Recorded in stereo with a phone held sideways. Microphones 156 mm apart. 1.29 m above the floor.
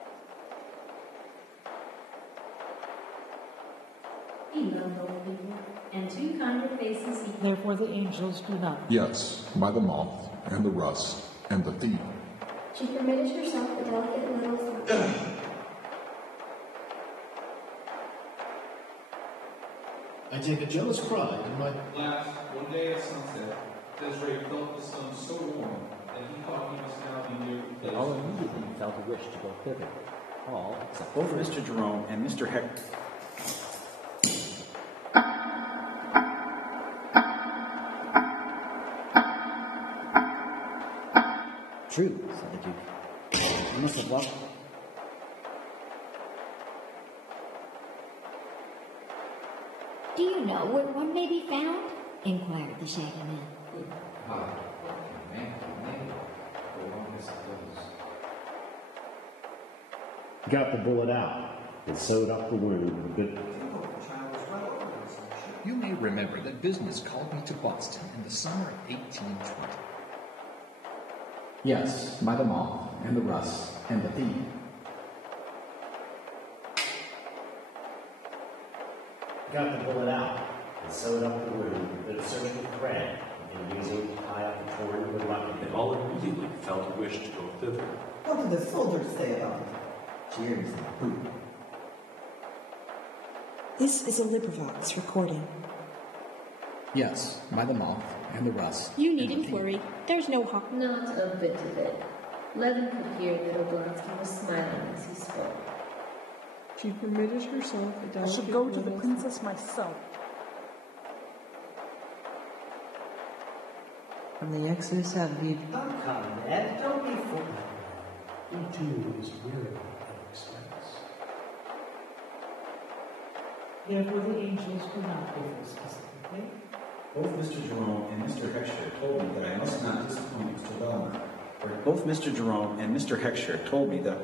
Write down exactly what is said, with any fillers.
And two kinder faces. Therefore the angels do not. Yes, by the moth, and the rust, and the thief. She permitted herself a delicate little something. I take a jealous pride in my... Last, one day at sunset, Desiree felt the sun so warm that he thought he must now be near the place. All immediately felt a wish to go thither. All except both Mister Jerome and Mister Hector. True, said the Duke. You must have walked. Do you know where one may be found? Inquired the Shaggy Man. Good God, what can man do now? Go on as it goes. Got the bullet out and sewed up the wound. But you may remember that business called me to Boston in the summer of eighteen twenty. Yes, by the moth, and the rust, and the thief. Got the bullet out, and sewed up the wound with a surgical thread, and using to tie up the torn wood weapon. They all immediately felt a wish to go thither. What did the soldiers say about it? Cheers and poop. This is a LibriVox recording. Yes, by the moth, and the rust. You needn't worry. There's no harm. Not a bit of it. Levin could hear that Oblonsky was smiling as he spoke. She permitted herself a delicate... I should go to the princess myself. From the Exodus Avenue. Oh, come, Ed. Don't be fooled. He, too, is weary of expense. Therefore, the angels do not differ specifically. Both Mister Jerome and Mister Heckscher told me that I must not disappoint Mister Belmont. Both Mister Jerome and Mister Heckscher told me that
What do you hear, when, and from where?
4.5 s a woman speaking: 75° left (ahead or behind), 6.5 m
7.4 s a man speaking: 30° right (ahead or behind), 1.0 m
8.9 s a man speaking: 25° right (ahead or behind), 1.0 m
12.8 s a woman speaking: 10° left (ahead or behind), 6 m
14.9 s a gasp: 5° left (ahead or behind), 3.5 m
20.3 s a man speaking: 60° left (ahead or behind), 2.5 m
21.8 s a man speaking: 70° left (ahead or behind), 7.5 m
27.8 s a man speaking: 30° right (ahead or behind), 0.8 m
31.1 s a man speaking: 10° right (ahead or behind), 1.2 m
32.8 s scissors: 65° left (ahead or behind), 4.5 m
35.1 s ticking: 20° right (ahead or behind), 0.6 m
41.9 s a man speaking: 50° left (ahead or behind), 1.0 m
43.3 s a gunshot: 50° left (ahead or behind), 0.8 m
50.2 s a woman speaking: 40° right (ahead or behind), 0.9 m
53.7 s a man speaking: 45° left (ahead or behind), 7.5 m
60.5 s a man speaking: 60° left (ahead or behind), 0.8 m
63.4 s a man speaking: 85° left, 7 m
65.6 s a man speaking: 85° left, 1.0 m
71.6 s a man speaking: 20° left (ahead or behind), 1.5 m
76.8 s a snare drum: 5° right (ahead or behind), 5 m
79.5 s a man speaking: 15° right (ahead or behind), 4.5 m
85.6 s a man speaking: centre (ahead or behind), 4.5 m
88.2 s a man speaking: 50° left (ahead or behind), 5 m
93.8 s a woman speaking: 45° left (ahead or behind), 0.8 m
96.9 s a man speaking: 70° left (ahead or behind), 0.8 m
99.0 s a woman speaking: 50° right (ahead or behind), 0.6 m
100.7 s a woman speaking: 80° right, 3 m
106.8 s a woman speaking: 80° left, 0.8 m
108.2 s a woman speaking: 25° left (ahead or behind), 0.6 m
114.4 s a woman speaking: 20° right (ahead or behind), 1.1 m
115.7 s a man speaking: 50° left (ahead or behind), 5 m
117.5 s a man speaking: 30° right (ahead or behind), 4 m
123.8 s a man speaking: 55° left (ahead or behind), 5 m
127.1 s a man speaking: 60° left (ahead or behind), 6.5 m
131.8 s a man speaking: 5° left (ahead or behind), 1.6 m